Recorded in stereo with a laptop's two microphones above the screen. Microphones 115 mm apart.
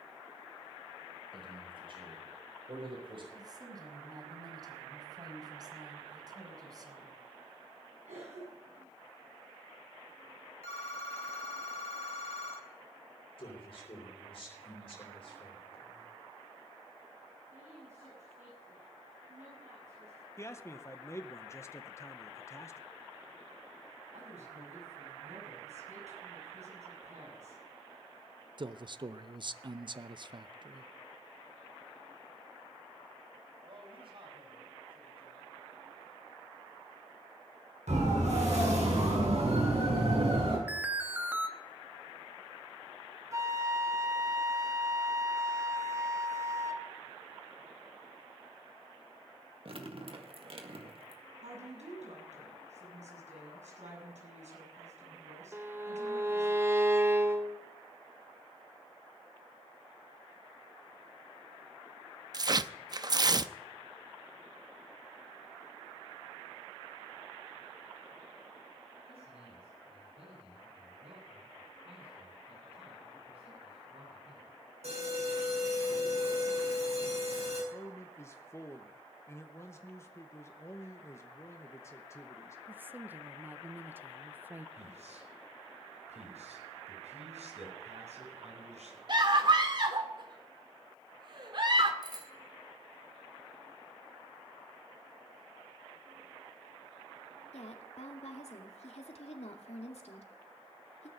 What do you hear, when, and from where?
1.3 s a man speaking: 50° right (ahead or behind), 5 m
3.3 s a woman speaking: 35° right (ahead or behind), 6 m
8.1 s a cough: 85° right, 7 m
10.6 s a phone ringing: 70° left (ahead or behind), 2 m
13.4 s a man speaking: 50° left (ahead or behind), 3.5 m
17.5 s a woman speaking: 85° right, 7 m
20.4 s a man speaking: 25° left (ahead or behind), 0.6 m
24.1 s a woman speaking: 85° right, 7 m
28.6 s a man speaking: 45° right (ahead or behind), 0.6 m
33.6 s a man speaking: 50° right (ahead or behind), 5 m
37.9 s a siren: 85° right, 8 m; by 40.6 s 60° right (ahead or behind), 7 m
40.7 s an alarm: 15° right (ahead or behind), 0.8 m
43.3 s a flute: 25° right (ahead or behind), 1.5 m
49.6 s dripping: 55° right (ahead or behind), 1.7 m
51.4 s a woman speaking: 85° right, 7.5 m
55.5 s a violin: 20° right (ahead or behind), 0.7 m
62.3 s tearing paper: 35° right (ahead or behind), 0.5 m
69.1 s a man speaking: 65° right (ahead or behind), 3.5 m
74.8 s an alarm: 65° right (ahead or behind), 7 m
77.7 s a man speaking: 25° left (ahead or behind), 1.0 m
82.7 s a woman speaking: 15° right (ahead or behind), 0.5 m
84.8 s a man speaking: 75° right (ahead or behind), 5 m
89.1 s a scream: 45° right (ahead or behind), 3 m
92.0 s a bicycle bell: 45° right (ahead or behind), 6.5 m
97.5 s a woman speaking: 70° left (ahead or behind), 2 m